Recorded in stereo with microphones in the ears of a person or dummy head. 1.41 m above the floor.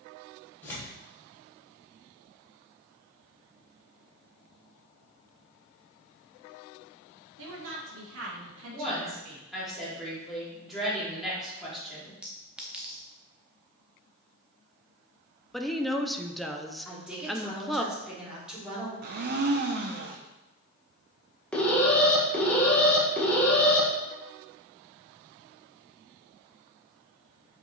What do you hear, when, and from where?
0.6 s tearing paper: 10° left (ahead or behind), 3 m
7.4 s a woman speaking: 80° right, 1.9 m
8.7 s a woman speaking: 5° right (ahead or behind), 3.5 m
12.2 s a clink: 5° right (ahead or behind), 0.9 m
15.5 s a woman speaking: centre (ahead or behind), 0.7 m
16.9 s a woman speaking: 5° right (ahead or behind), 3 m
19.0 s a blender: 50° right (ahead or behind), 0.8 m
21.5 s an alarm: 5° left (ahead or behind), 1.6 m